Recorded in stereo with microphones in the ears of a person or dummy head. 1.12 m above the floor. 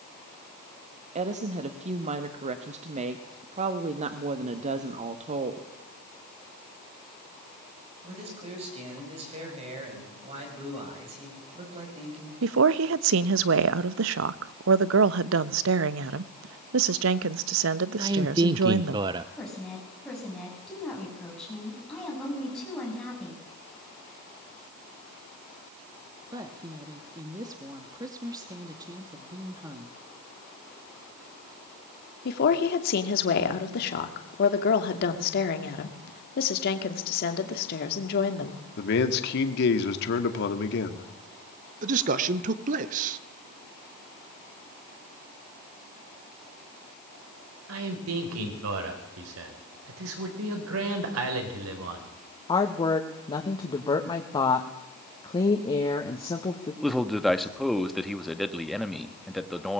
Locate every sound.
1.1 s a woman speaking: 40° right (ahead or behind), 1.4 m
8.0 s a man speaking: 35° right (ahead or behind), 7.5 m
12.4 s a woman speaking: 70° right (ahead or behind), 1.0 m
18.0 s a man speaking: 20° right (ahead or behind), 0.6 m
19.4 s a woman speaking: 5° left (ahead or behind), 7.5 m
26.3 s a woman speaking: 20° right (ahead or behind), 1.9 m
32.2 s a woman speaking: 65° left (ahead or behind), 2.5 m
38.8 s a man speaking: 70° left (ahead or behind), 2 m
41.8 s a man speaking: 40° right (ahead or behind), 0.9 m
47.7 s a man speaking: 85° right, 4 m
52.5 s a woman speaking: 25° left (ahead or behind), 1.6 m
56.8 s a man speaking: 5° left (ahead or behind), 1.3 m